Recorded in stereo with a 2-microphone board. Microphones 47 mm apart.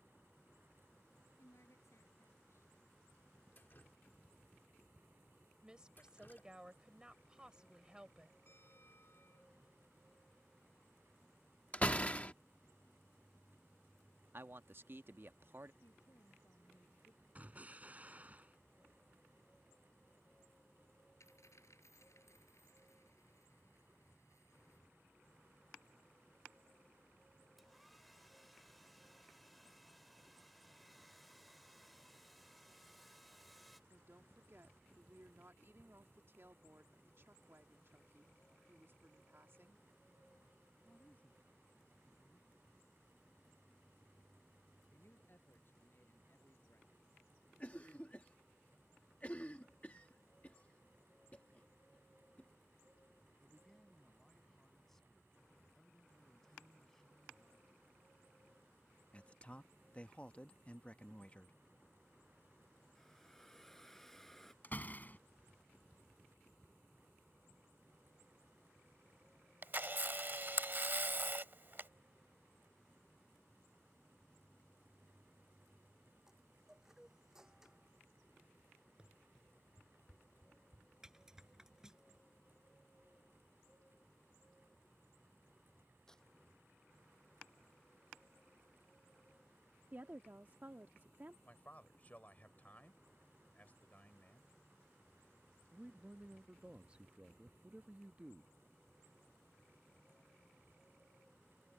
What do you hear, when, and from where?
1.4 s a woman speaking: 75° left (ahead or behind)
3.5 s dripping: 45° left (ahead or behind)
5.6 s a woman speaking: 15° right (ahead or behind)
8.5 s a bell: 55° left (ahead or behind)
11.7 s a door slam: 30° left (ahead or behind)
14.3 s a man speaking: 55° right (ahead or behind)
15.8 s a woman speaking: 75° left (ahead or behind)
17.4 s an explosion: 30° right (ahead or behind)
21.2 s a dropped coin: 90° left
27.6 s a hair dryer: centre (ahead or behind)
33.9 s a woman speaking: 55° right (ahead or behind)
40.9 s a woman speaking: 35° left (ahead or behind)
44.9 s a man speaking: 50° left (ahead or behind)
47.6 s a cough: 35° left (ahead or behind)
53.4 s a man speaking: 5° left (ahead or behind)
59.1 s a man speaking: 25° left (ahead or behind)
63.0 s a hiss: 10° left (ahead or behind)
64.6 s a door slam: 40° left (ahead or behind)
69.6 s a camera shutter: 45° right (ahead or behind)
76.3 s a chime: 10° right (ahead or behind)
79.0 s running footsteps: 20° right (ahead or behind); by 81.8 s 75° left (ahead or behind)
81.0 s a rattle: 10° right (ahead or behind)
86.1 s tearing paper: 10° left (ahead or behind)
89.9 s a woman speaking: 45° right (ahead or behind)
91.5 s a man speaking: 35° left (ahead or behind)
95.7 s a man speaking: 25° right (ahead or behind)